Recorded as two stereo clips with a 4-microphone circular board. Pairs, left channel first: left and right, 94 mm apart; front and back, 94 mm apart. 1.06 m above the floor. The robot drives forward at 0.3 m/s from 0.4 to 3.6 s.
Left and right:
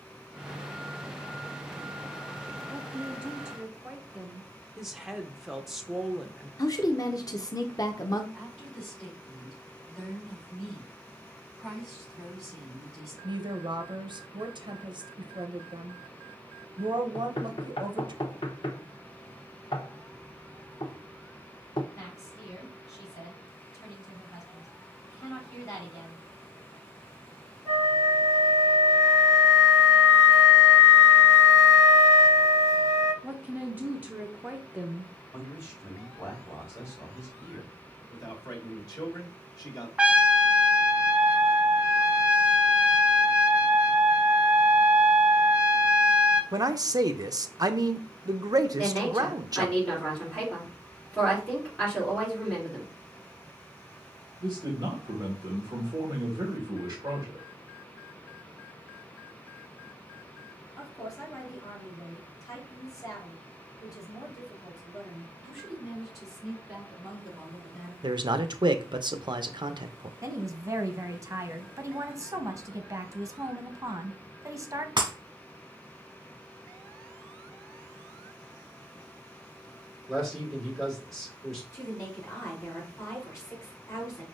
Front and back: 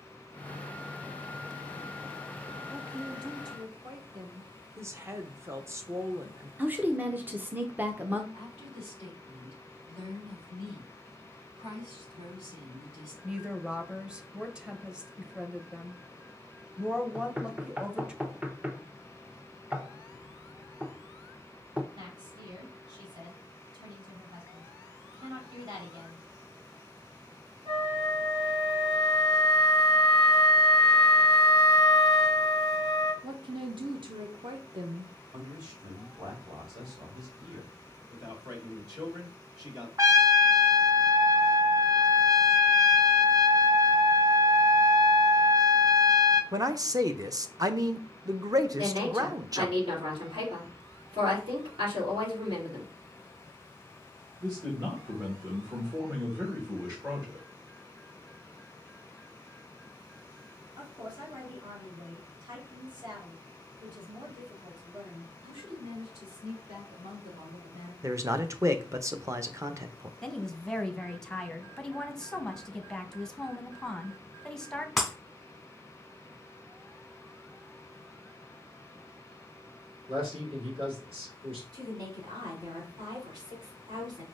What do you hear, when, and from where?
2.7 s a woman speaking: 160° right, 0.8 m; by 4.5 s 165° right, 1.0 m
4.8 s a woman speaking: 175° right, 0.6 m
6.6 s a woman speaking: 115° left, 0.5 m
8.3 s a woman speaking: straight behind, 3 m
13.2 s a woman speaking: 105° right, 0.7 m
17.1 s knocking: 105° left, 0.5 m
21.9 s a woman speaking: 145° left, 3 m
27.6 s a flute: 140° left, 3.5 m
33.2 s a woman speaking: 160° right, 0.6 m
35.3 s a man speaking: 150° left, 3 m
38.1 s a man speaking: 135° left, 2 m
40.0 s a trumpet: 160° right, 0.6 m
46.5 s a man speaking: 135° right, 0.5 m
48.8 s a woman speaking: 165° left, 3 m
54.4 s a man speaking: 140° right, 1.5 m
60.8 s a woman speaking: 140° left, 2.5 m
65.4 s a woman speaking: straight behind, 3.5 m
68.0 s a man speaking: 125° right, 0.6 m
70.2 s a woman speaking: 80° right, 0.7 m
75.0 s breaking glass: 90° right, 0.9 m
80.1 s a man speaking: straight behind, 3 m
81.7 s a woman speaking: 145° left, 3.5 m